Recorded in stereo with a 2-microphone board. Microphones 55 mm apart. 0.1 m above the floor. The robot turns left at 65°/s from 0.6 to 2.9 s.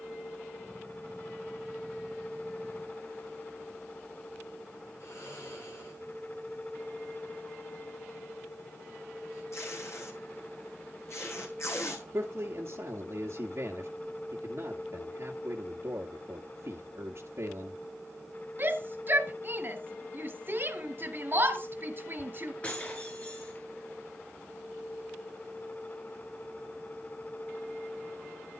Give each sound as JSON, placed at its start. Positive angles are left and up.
{"t": 5.0, "sound": "snoring", "side_deg": 60, "distance_m": 7.5}
{"t": 9.5, "sound": "tape being pulled", "side_deg": 65, "distance_m": 7.5}
{"t": 12.1, "sound": "a man speaking", "side_deg": -45, "distance_m": 2.0}
{"t": 18.6, "sound": "a shout", "side_deg": -40, "distance_m": 2.0}
{"t": 22.6, "sound": "breaking glass", "side_deg": 25, "distance_m": 4.0}